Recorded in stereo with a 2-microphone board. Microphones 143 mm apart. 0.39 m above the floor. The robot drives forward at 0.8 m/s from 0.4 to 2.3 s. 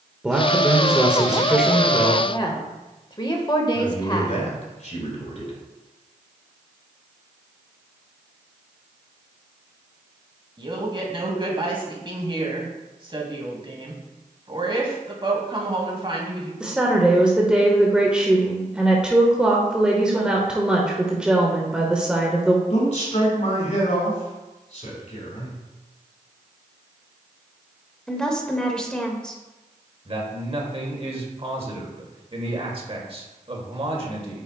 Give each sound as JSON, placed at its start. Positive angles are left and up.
{"t": 0.2, "sound": "a man speaking", "side_deg": -5, "distance_m": 1.2}
{"t": 2.2, "sound": "a woman speaking", "side_deg": 30, "distance_m": 1.3}
{"t": 3.7, "sound": "a man speaking", "side_deg": 55, "distance_m": 3.0}
{"t": 10.6, "sound": "a man speaking", "side_deg": -35, "distance_m": 2.0}
{"t": 16.6, "sound": "a woman speaking", "side_deg": -5, "distance_m": 1.1}
{"t": 22.7, "sound": "a man speaking", "side_deg": 55, "distance_m": 3.0}
{"t": 28.1, "sound": "a woman speaking", "side_deg": 5, "distance_m": 1.4}
{"t": 30.1, "sound": "a man speaking", "side_deg": -45, "distance_m": 1.7}